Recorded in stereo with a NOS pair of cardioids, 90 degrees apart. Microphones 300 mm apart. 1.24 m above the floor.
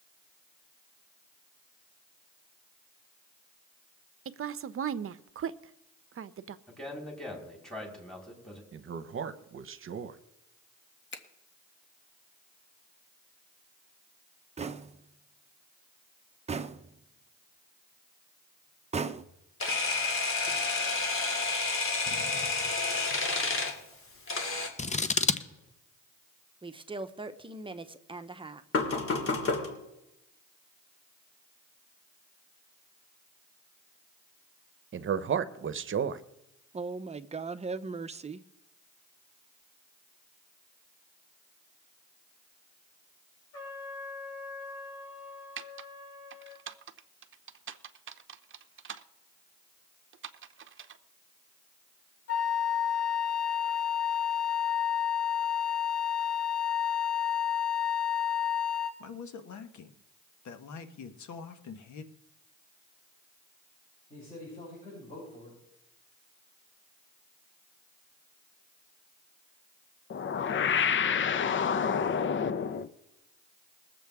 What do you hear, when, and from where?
4.2 s a woman speaking: 45° right, 0.8 m
6.7 s a man speaking: straight ahead, 4.5 m
8.7 s a man speaking: 45° right, 1.1 m
11.1 s a finger snap: 35° left, 1.6 m
14.6 s knocking: 20° right, 0.8 m
19.6 s a camera shutter: 45° left, 3 m
24.8 s scissors: 25° left, 0.8 m
26.6 s a woman speaking: 15° right, 1.0 m
28.7 s knocking: 45° left, 3 m
34.9 s a man speaking: 40° right, 1.0 m
36.7 s a woman speaking: 20° right, 0.8 m
43.5 s a trumpet: 55° left, 4.5 m
45.6 s typing on a keyboard: 40° right, 0.8 m
52.3 s a flute: 50° left, 1.7 m
59.0 s a man speaking: 65° left, 1.5 m
64.1 s a man speaking: 30° left, 8.5 m
70.1 s a whoosh: 40° left, 0.7 m